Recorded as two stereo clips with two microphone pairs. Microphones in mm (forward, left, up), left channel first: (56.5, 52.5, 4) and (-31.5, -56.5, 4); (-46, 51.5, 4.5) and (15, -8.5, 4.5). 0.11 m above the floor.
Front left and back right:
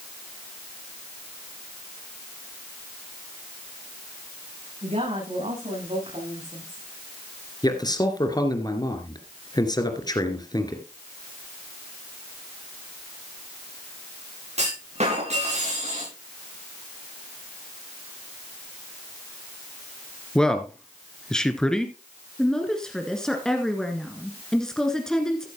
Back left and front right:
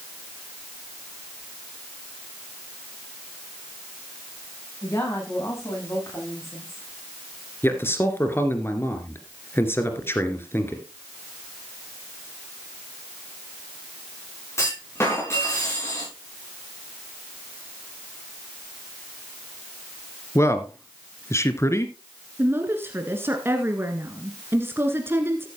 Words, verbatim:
God will also invoke our innocence. Yet the sulfur hung in my mind and set up a train of thinking. Well, is she pretty? The motives for this are everywhere known and disclose attendance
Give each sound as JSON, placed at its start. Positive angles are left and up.
{"t": 4.8, "sound": "a woman speaking", "azimuth_deg": -170, "distance_m": 9.0}
{"t": 7.6, "sound": "a man speaking", "azimuth_deg": 95, "distance_m": 2.0}
{"t": 14.6, "sound": "a clunk", "azimuth_deg": -170, "distance_m": 8.0}
{"t": 20.4, "sound": "a man speaking", "azimuth_deg": 135, "distance_m": 1.3}
{"t": 22.4, "sound": "a woman speaking", "azimuth_deg": -30, "distance_m": 1.5}